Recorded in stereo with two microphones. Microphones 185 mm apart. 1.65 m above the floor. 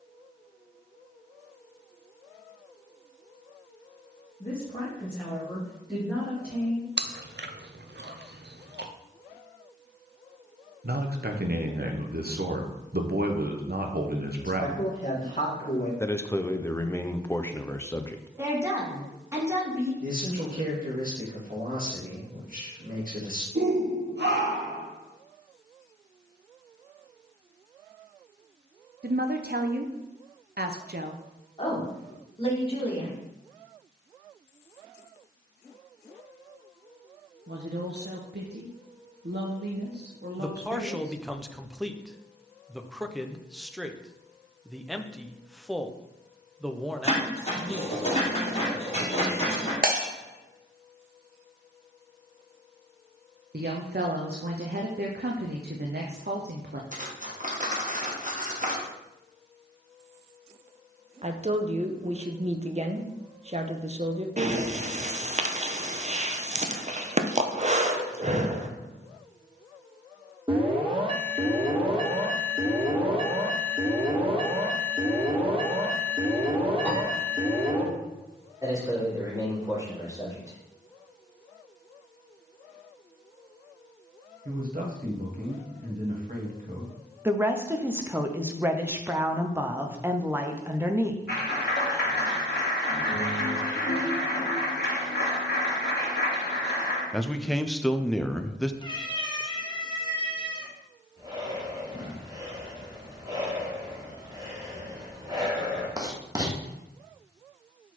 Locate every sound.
4.4 s a woman speaking: 30° left (ahead or behind), 1.7 m; by 6.9 s 5° right (ahead or behind), 4.5 m
7.0 s chewing: 70° right (ahead or behind), 0.5 m
10.8 s a man speaking: 55° right (ahead or behind), 0.9 m
14.4 s a man speaking: 45° left (ahead or behind), 1.9 m
16.0 s a man speaking: 15° left (ahead or behind), 0.6 m
18.4 s a woman speaking: 15° right (ahead or behind), 2 m
20.0 s a man speaking: 50° right (ahead or behind), 2.5 m
23.6 s a shout: 70° right (ahead or behind), 1.5 m
29.0 s a woman speaking: 55° right (ahead or behind), 0.7 m
31.6 s a woman speaking: 30° left (ahead or behind), 2.5 m
37.5 s a woman speaking: 65° right (ahead or behind), 0.9 m
40.4 s a man speaking: centre (ahead or behind), 0.6 m
47.0 s dishes clattering: 35° left (ahead or behind), 2.5 m
49.8 s breaking glass: 50° right (ahead or behind), 1.1 m
53.5 s a woman speaking: 60° right (ahead or behind), 0.7 m
56.9 s cutlery clinking: 45° right (ahead or behind), 1.2 m
61.2 s a woman speaking: 35° right (ahead or behind), 0.7 m
64.4 s breathing: 40° right (ahead or behind), 0.7 m
70.5 s an alarm: 25° right (ahead or behind), 1.5 m
76.8 s a piano: 30° right (ahead or behind), 4 m
78.6 s a man speaking: 20° right (ahead or behind), 4 m
84.5 s a man speaking: 50° right (ahead or behind), 1.6 m
87.2 s a woman speaking: 10° right (ahead or behind), 0.7 m
91.3 s a clap: 65° left (ahead or behind), 2 m
97.1 s a man speaking: 5° left (ahead or behind), 0.5 m
98.8 s a cat meowing: 25° left (ahead or behind), 1.0 m
101.2 s breathing: 20° right (ahead or behind), 3 m
106.0 s writing: 20° right (ahead or behind), 1.2 m